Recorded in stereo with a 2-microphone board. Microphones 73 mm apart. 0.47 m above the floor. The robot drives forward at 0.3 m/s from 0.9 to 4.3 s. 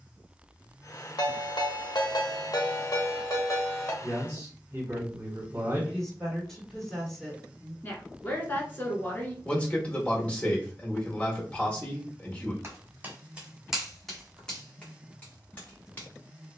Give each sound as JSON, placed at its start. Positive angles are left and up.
{"t": 1.2, "sound": "a ringtone", "side_deg": 65, "distance_m": 0.6}
{"t": 4.0, "sound": "a man speaking", "side_deg": -30, "distance_m": 1.0}
{"t": 5.8, "sound": "a woman speaking", "side_deg": 5, "distance_m": 1.4}
{"t": 7.8, "sound": "a woman speaking", "side_deg": 25, "distance_m": 0.9}
{"t": 9.4, "sound": "a man speaking", "side_deg": 15, "distance_m": 0.8}
{"t": 12.6, "sound": "footsteps", "side_deg": -35, "distance_m": 1.0}